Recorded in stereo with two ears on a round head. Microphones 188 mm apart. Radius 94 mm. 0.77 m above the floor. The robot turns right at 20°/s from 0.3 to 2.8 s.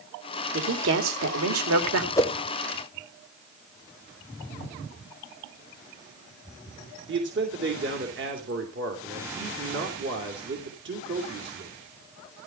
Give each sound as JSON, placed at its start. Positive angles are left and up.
{"t": 0.5, "sound": "a woman speaking", "azimuth_deg": -115, "distance_m": 2.5}
{"t": 2.2, "sound": "a whoosh", "side_deg": 15, "distance_m": 0.7}
{"t": 7.1, "sound": "a man speaking", "side_deg": -60, "distance_m": 3.0}